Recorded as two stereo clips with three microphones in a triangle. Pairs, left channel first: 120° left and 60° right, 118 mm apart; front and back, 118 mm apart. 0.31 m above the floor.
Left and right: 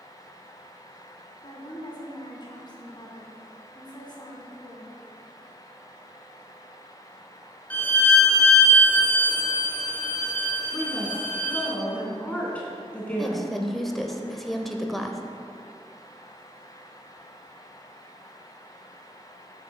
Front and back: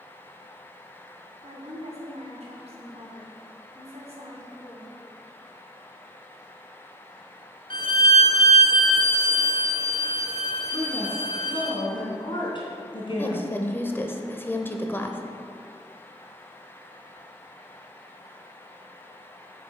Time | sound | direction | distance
1.4 | a woman speaking | 165° left | 2.5 m
7.7 | a violin | 45° left | 1.9 m
10.7 | a woman speaking | 40° left | 2.5 m
13.2 | a woman speaking | 35° left | 0.9 m